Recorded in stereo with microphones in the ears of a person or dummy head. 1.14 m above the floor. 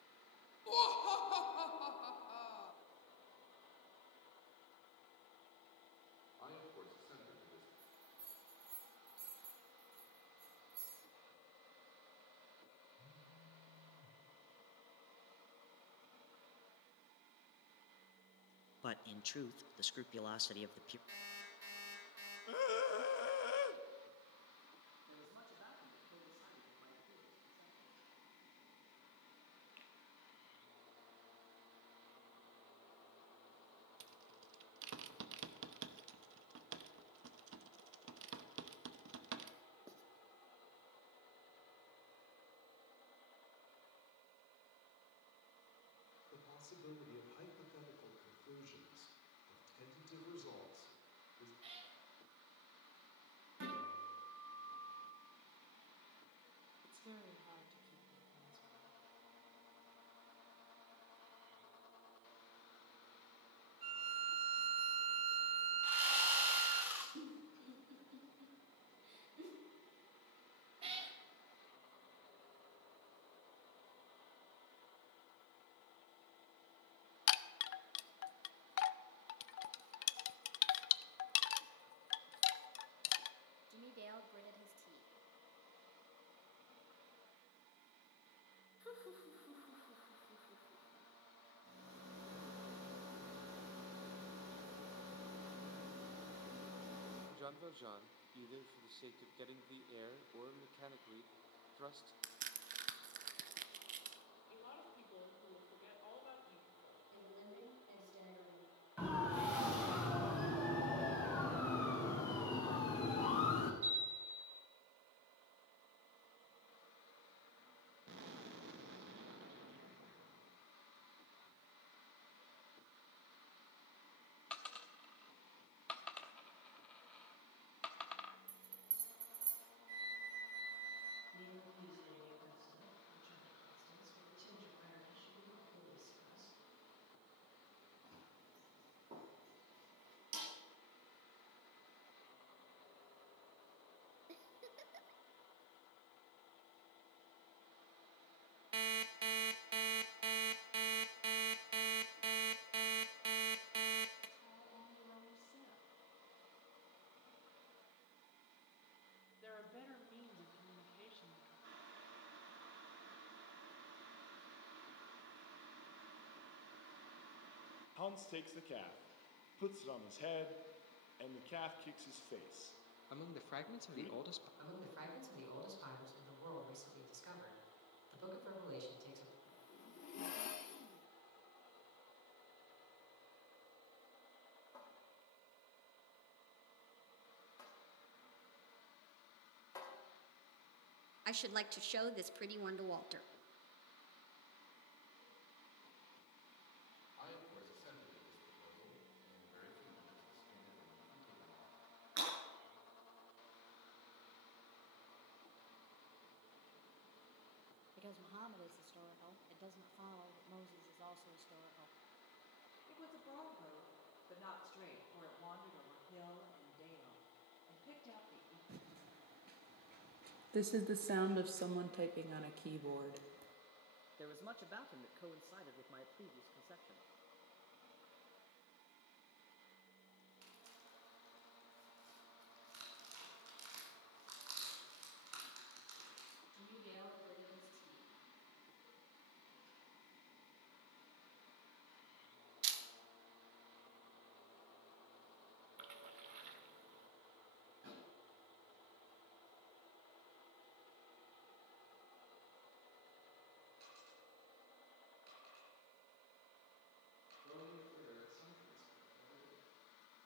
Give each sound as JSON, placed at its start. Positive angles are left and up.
{"t": 0.7, "sound": "laughter", "side_deg": 30, "distance_m": 0.8}
{"t": 6.4, "sound": "a man speaking", "side_deg": 25, "distance_m": 3.5}
{"t": 7.8, "sound": "a bell", "side_deg": -65, "distance_m": 7.0}
{"t": 13.0, "sound": "a phone buzzing", "side_deg": 20, "distance_m": 1.6}
{"t": 18.8, "sound": "a man speaking", "side_deg": 45, "distance_m": 0.5}
{"t": 21.1, "sound": "an alarm clock", "side_deg": -20, "distance_m": 4.5}
{"t": 22.5, "sound": "a scream", "side_deg": 60, "distance_m": 1.2}
{"t": 25.1, "sound": "a man speaking", "side_deg": -85, "distance_m": 2.0}
{"t": 29.8, "sound": "a finger snap", "side_deg": -10, "distance_m": 1.2}
{"t": 34.0, "sound": "a rattle", "side_deg": -70, "distance_m": 0.9}
{"t": 39.9, "sound": "writing", "side_deg": -20, "distance_m": 0.9}
{"t": 46.3, "sound": "a man speaking", "side_deg": 50, "distance_m": 2.5}
{"t": 51.6, "sound": "a cat meowing", "side_deg": -25, "distance_m": 1.0}
{"t": 53.6, "sound": "a guitar", "side_deg": -65, "distance_m": 7.5}
{"t": 56.8, "sound": "a woman speaking", "side_deg": -20, "distance_m": 1.3}
{"t": 63.8, "sound": "a violin", "side_deg": -30, "distance_m": 1.0}
{"t": 65.8, "sound": "sawing", "side_deg": -5, "distance_m": 1.8}
{"t": 67.2, "sound": "a giggle", "side_deg": -60, "distance_m": 8.0}
{"t": 70.8, "sound": "a cat meowing", "side_deg": -25, "distance_m": 0.9}
{"t": 77.3, "sound": "a chime", "side_deg": 65, "distance_m": 0.5}
{"t": 83.7, "sound": "a woman speaking", "side_deg": -45, "distance_m": 1.1}
{"t": 88.8, "sound": "laughter", "side_deg": -5, "distance_m": 2.5}
{"t": 91.6, "sound": "a rattle", "side_deg": -85, "distance_m": 8.0}
{"t": 97.4, "sound": "a man speaking", "side_deg": -20, "distance_m": 0.6}
{"t": 102.2, "sound": "a crack", "side_deg": -40, "distance_m": 0.6}
{"t": 104.5, "sound": "a woman speaking", "side_deg": 50, "distance_m": 3.5}
{"t": 107.1, "sound": "a woman speaking", "side_deg": -85, "distance_m": 6.0}
{"t": 109.0, "sound": "a siren", "side_deg": -5, "distance_m": 5.0}
{"t": 113.8, "sound": "a chime", "side_deg": -70, "distance_m": 7.5}
{"t": 118.1, "sound": "an explosion", "side_deg": -55, "distance_m": 1.4}
{"t": 124.5, "sound": "a dropped coin", "side_deg": 5, "distance_m": 0.9}
{"t": 128.5, "sound": "a bell", "side_deg": -25, "distance_m": 3.0}
{"t": 129.9, "sound": "a flute", "side_deg": -65, "distance_m": 4.0}
{"t": 131.3, "sound": "a woman speaking", "side_deg": -80, "distance_m": 9.0}
{"t": 138.0, "sound": "running footsteps", "side_deg": -25, "distance_m": 5.5}
{"t": 140.3, "sound": "a snare drum", "side_deg": -70, "distance_m": 4.0}
{"t": 144.3, "sound": "a giggle", "side_deg": -40, "distance_m": 0.6}
{"t": 148.7, "sound": "an alarm clock", "side_deg": -25, "distance_m": 0.7}
{"t": 154.4, "sound": "a woman speaking", "side_deg": 30, "distance_m": 2.5}
{"t": 159.4, "sound": "a woman speaking", "side_deg": 5, "distance_m": 3.0}
{"t": 161.6, "sound": "boiling", "side_deg": -55, "distance_m": 1.0}
{"t": 168.0, "sound": "a man speaking", "side_deg": 35, "distance_m": 1.2}
{"t": 173.1, "sound": "a man speaking", "side_deg": 55, "distance_m": 0.8}
{"t": 174.6, "sound": "a man speaking", "side_deg": -75, "distance_m": 3.5}
{"t": 179.4, "sound": "a zipper", "side_deg": 40, "distance_m": 1.0}
{"t": 184.7, "sound": "a cupboard door", "side_deg": 15, "distance_m": 2.0}
{"t": 191.2, "sound": "a woman speaking", "side_deg": -45, "distance_m": 0.5}
{"t": 197.2, "sound": "a man speaking", "side_deg": 30, "distance_m": 4.5}
{"t": 202.2, "sound": "breaking glass", "side_deg": -80, "distance_m": 9.0}
{"t": 208.0, "sound": "a woman speaking", "side_deg": -25, "distance_m": 0.7}
{"t": 212.9, "sound": "a woman speaking", "side_deg": 20, "distance_m": 2.5}
{"t": 218.7, "sound": "typing on a keyboard", "side_deg": -40, "distance_m": 0.6}
{"t": 224.2, "sound": "a man speaking", "side_deg": -15, "distance_m": 0.5}
{"t": 230.4, "sound": "tearing paper", "side_deg": -85, "distance_m": 4.0}
{"t": 236.5, "sound": "a woman speaking", "side_deg": -70, "distance_m": 8.0}
{"t": 242.6, "sound": "a camera shutter", "side_deg": -55, "distance_m": 1.5}
{"t": 245.8, "sound": "a splash", "side_deg": -40, "distance_m": 1.4}
{"t": 247.8, "sound": "a snare drum", "side_deg": -65, "distance_m": 9.0}
{"t": 253.8, "sound": "a dropped coin", "side_deg": -85, "distance_m": 7.0}
{"t": 257.4, "sound": "a man speaking", "side_deg": -55, "distance_m": 4.0}